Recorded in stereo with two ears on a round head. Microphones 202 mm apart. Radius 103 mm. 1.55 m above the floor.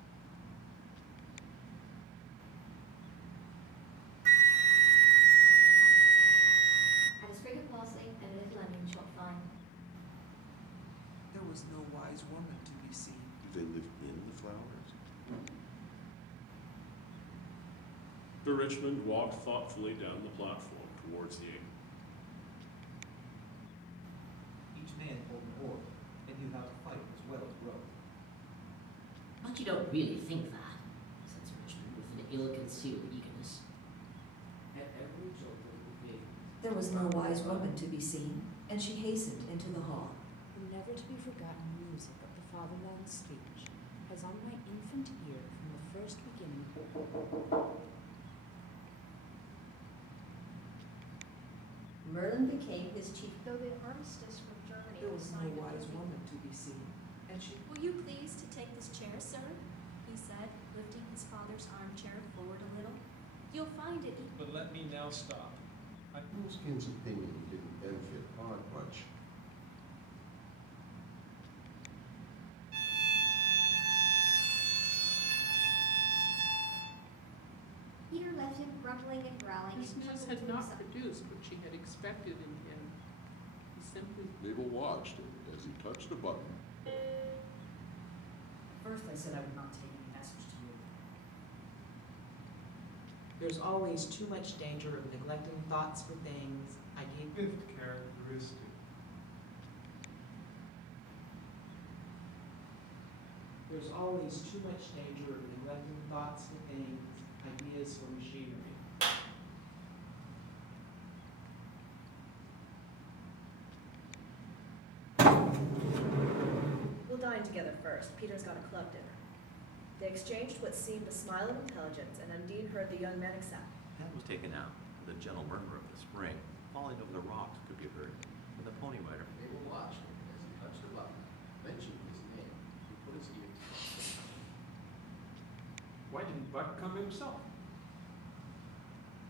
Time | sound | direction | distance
4.2 | a flute | 35° right (ahead or behind) | 0.6 m
7.2 | a woman speaking | 45° left (ahead or behind) | 3 m
11.3 | a woman speaking | 75° left (ahead or behind) | 0.8 m
13.4 | a man speaking | 55° left (ahead or behind) | 0.6 m
15.2 | a whoosh | 50° right (ahead or behind) | 1.0 m
18.4 | a man speaking | 60° left (ahead or behind) | 0.9 m
24.7 | a man speaking | 25° right (ahead or behind) | 1.9 m
29.4 | a man speaking | 5° right (ahead or behind) | 3 m
34.7 | a man speaking | 75° left (ahead or behind) | 3.5 m
36.6 | a woman speaking | 25° left (ahead or behind) | 2.5 m
40.5 | a woman speaking | 35° left (ahead or behind) | 0.7 m
46.8 | knocking | 35° left (ahead or behind) | 3.5 m
52.0 | a woman speaking | 20° left (ahead or behind) | 2 m
53.5 | a woman speaking | 35° right (ahead or behind) | 0.8 m
55.0 | a woman speaking | 5° left (ahead or behind) | 0.8 m
57.7 | a woman speaking | 75° right (ahead or behind) | 1.5 m
64.4 | a man speaking | 40° right (ahead or behind) | 1.3 m
66.3 | a man speaking | 15° right (ahead or behind) | 1.5 m
72.7 | a violin | 75° right (ahead or behind) | 0.9 m
78.1 | a woman speaking | 65° right (ahead or behind) | 0.9 m
79.8 | a woman speaking | 50° left (ahead or behind) | 0.9 m
84.4 | a man speaking | 30° left (ahead or behind) | 0.5 m
86.8 | a piano | 60° right (ahead or behind) | 2 m
88.7 | a man speaking | 10° right (ahead or behind) | 1.8 m
93.4 | a woman speaking | 55° left (ahead or behind) | 1.3 m
97.3 | a man speaking | 70° left (ahead or behind) | 2.5 m
103.7 | a woman speaking | 50° left (ahead or behind) | 1.5 m
109.0 | a clap | 30° right (ahead or behind) | 1.4 m
115.2 | a sliding door | 55° right (ahead or behind) | 1.9 m
117.1 | a woman speaking | 45° right (ahead or behind) | 1.6 m
124.0 | a man speaking | 60° right (ahead or behind) | 0.7 m
129.3 | a man speaking | 55° left (ahead or behind) | 3 m
133.6 | a sneeze | 35° left (ahead or behind) | 1.6 m
136.1 | a man speaking | centre (ahead or behind) | 1.1 m